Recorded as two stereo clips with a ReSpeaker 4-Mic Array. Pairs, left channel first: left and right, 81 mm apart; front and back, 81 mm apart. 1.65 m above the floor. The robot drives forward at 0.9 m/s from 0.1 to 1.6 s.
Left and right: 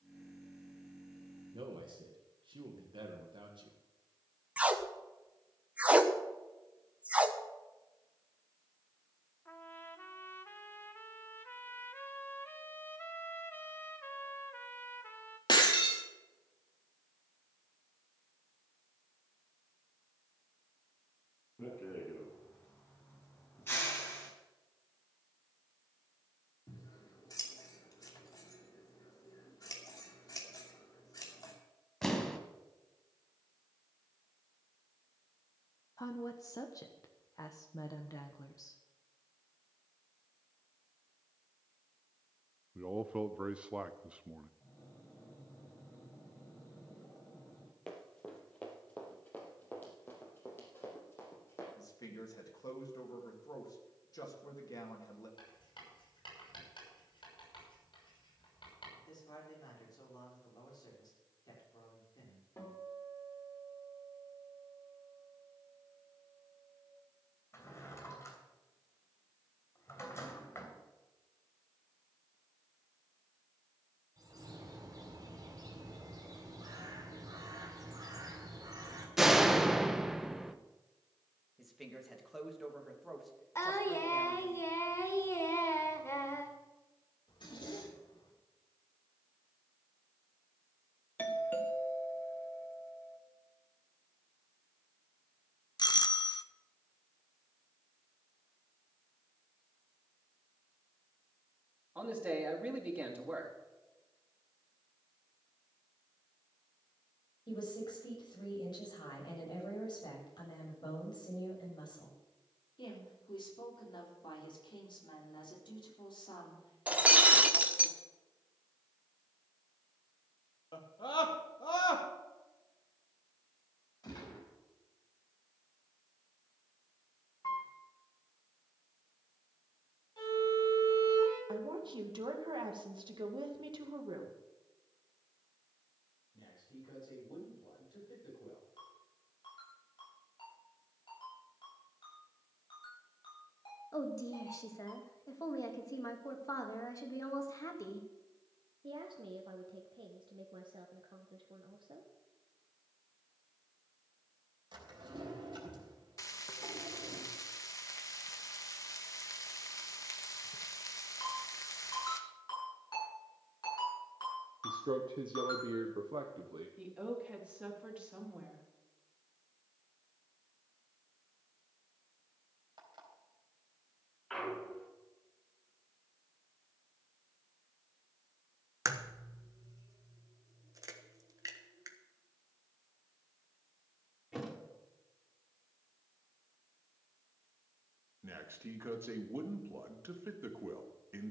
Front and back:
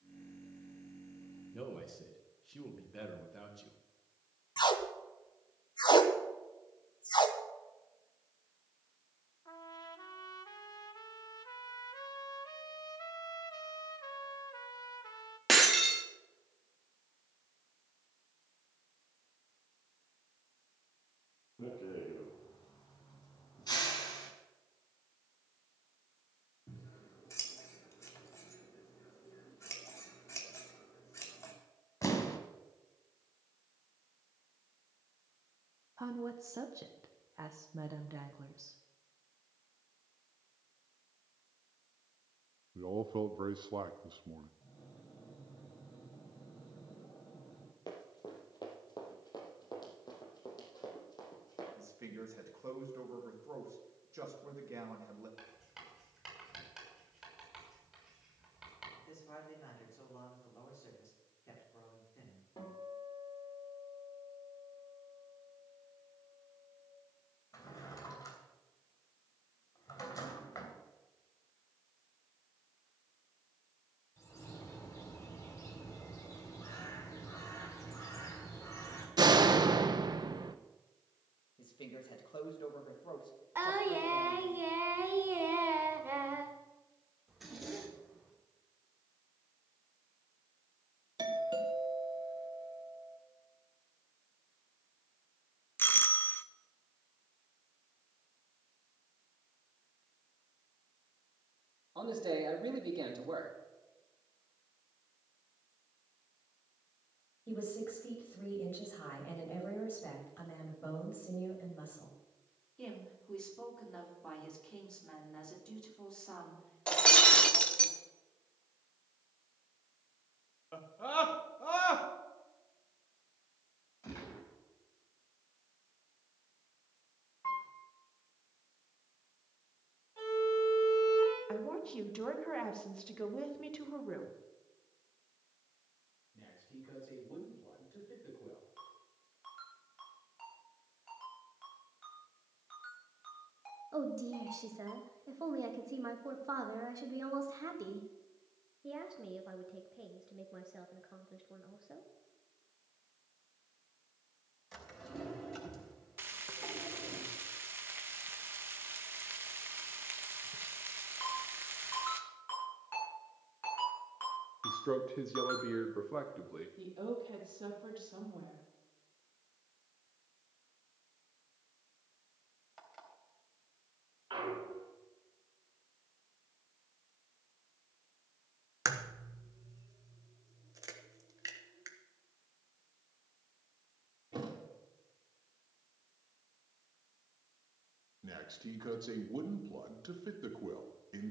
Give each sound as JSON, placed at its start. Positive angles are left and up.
{"t": 1.5, "sound": "a man speaking", "azimuth_deg": -85, "distance_m": 1.8}
{"t": 4.6, "sound": "tape being pulled", "azimuth_deg": -15, "distance_m": 1.1}
{"t": 9.4, "sound": "a trumpet", "azimuth_deg": 25, "distance_m": 1.0}
{"t": 15.5, "sound": "breaking glass", "azimuth_deg": 90, "distance_m": 2.0}
{"t": 21.6, "sound": "a rattle", "azimuth_deg": 30, "distance_m": 4.0}
{"t": 26.7, "sound": "scissors", "azimuth_deg": 50, "distance_m": 3.0}
{"t": 32.0, "sound": "an explosion", "azimuth_deg": 10, "distance_m": 1.9}
{"t": 36.0, "sound": "a woman speaking", "azimuth_deg": 130, "distance_m": 1.1}
{"t": 42.8, "sound": "a man speaking", "azimuth_deg": -165, "distance_m": 0.5}
{"t": 44.6, "sound": "breathing", "azimuth_deg": 25, "distance_m": 6.0}
{"t": 47.9, "sound": "running footsteps", "azimuth_deg": 10, "distance_m": 3.0}
{"t": 51.8, "sound": "a man speaking", "azimuth_deg": 125, "distance_m": 2.5}
{"t": 55.4, "sound": "writing", "azimuth_deg": 95, "distance_m": 6.5}
{"t": 59.0, "sound": "a man speaking", "azimuth_deg": 55, "distance_m": 5.5}
{"t": 62.6, "sound": "a guitar", "azimuth_deg": 35, "distance_m": 4.5}
{"t": 67.5, "sound": "a drawer", "azimuth_deg": 40, "distance_m": 3.0}
{"t": 74.2, "sound": "a bird", "azimuth_deg": -50, "distance_m": 4.5}
{"t": 79.2, "sound": "a door slam", "azimuth_deg": -175, "distance_m": 1.0}
{"t": 81.6, "sound": "a man speaking", "azimuth_deg": 0, "distance_m": 2.5}
{"t": 83.5, "sound": "singing", "azimuth_deg": 130, "distance_m": 1.8}
{"t": 87.3, "sound": "a zipper", "azimuth_deg": 90, "distance_m": 3.0}
{"t": 91.2, "sound": "a doorbell", "azimuth_deg": 155, "distance_m": 1.8}
{"t": 95.8, "sound": "a doorbell", "azimuth_deg": 65, "distance_m": 0.6}
{"t": 102.0, "sound": "a man speaking", "azimuth_deg": -160, "distance_m": 3.5}
{"t": 107.5, "sound": "a woman speaking", "azimuth_deg": 65, "distance_m": 7.0}
{"t": 112.8, "sound": "a woman speaking", "azimuth_deg": 80, "distance_m": 4.0}
{"t": 116.9, "sound": "breaking glass", "azimuth_deg": -50, "distance_m": 1.2}
{"t": 120.7, "sound": "a scream", "azimuth_deg": 70, "distance_m": 2.5}
{"t": 124.0, "sound": "a gunshot", "azimuth_deg": 55, "distance_m": 5.5}
{"t": 127.4, "sound": "a piano", "azimuth_deg": 50, "distance_m": 5.0}
{"t": 130.2, "sound": "a violin", "azimuth_deg": 60, "distance_m": 7.5}
{"t": 131.5, "sound": "a woman speaking", "azimuth_deg": -75, "distance_m": 2.0}
{"t": 136.3, "sound": "a man speaking", "azimuth_deg": 60, "distance_m": 8.0}
{"t": 138.8, "sound": "a ringtone", "azimuth_deg": 85, "distance_m": 7.5}
{"t": 143.9, "sound": "a woman speaking", "azimuth_deg": 135, "distance_m": 2.0}
{"t": 148.8, "sound": "a woman speaking", "azimuth_deg": -100, "distance_m": 1.5}
{"t": 154.7, "sound": "a drawer", "azimuth_deg": -80, "distance_m": 3.5}
{"t": 156.2, "sound": "frying", "azimuth_deg": 125, "distance_m": 1.2}
{"t": 161.2, "sound": "a ringtone", "azimuth_deg": 65, "distance_m": 8.0}
{"t": 164.6, "sound": "a man speaking", "azimuth_deg": -85, "distance_m": 1.1}
{"t": 166.8, "sound": "a woman speaking", "azimuth_deg": -165, "distance_m": 3.0}
{"t": 172.8, "sound": "an alarm clock", "azimuth_deg": -85, "distance_m": 3.5}
{"t": 174.3, "sound": "a clunk", "azimuth_deg": 170, "distance_m": 2.0}
{"t": 178.8, "sound": "a crack", "azimuth_deg": -135, "distance_m": 1.3}
{"t": 184.3, "sound": "a thud", "azimuth_deg": -175, "distance_m": 2.0}
{"t": 188.2, "sound": "a man speaking", "azimuth_deg": -150, "distance_m": 1.8}